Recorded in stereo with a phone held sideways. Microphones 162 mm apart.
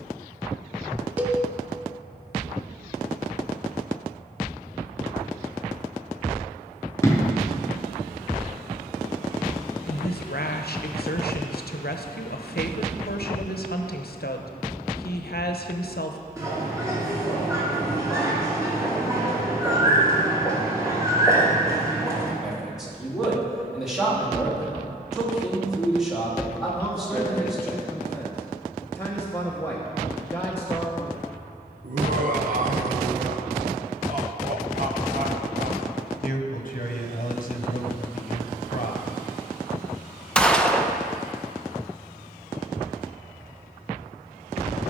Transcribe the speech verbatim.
His rash exertions to rescue a favorite portion of his hunting stud, he has himself he would, and the shopman took him through the shop and up the stairs. Tiny spot of white, guide star. You will show you Alexander Crop.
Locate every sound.
1.2 s a cowbell: 10° right (ahead or behind), 0.8 m
7.0 s an explosion: 15° left (ahead or behind), 1.0 m
9.9 s a woman speaking: 75° left (ahead or behind), 0.8 m
16.4 s a bird: 20° right (ahead or behind), 3 m
22.4 s a man speaking: centre (ahead or behind), 3 m
26.8 s a man speaking: 15° left (ahead or behind), 1.1 m
31.8 s laughter: 55° right (ahead or behind), 0.9 m
36.2 s a man speaking: 55° left (ahead or behind), 1.2 m
40.4 s a gunshot: 5° left (ahead or behind), 0.7 m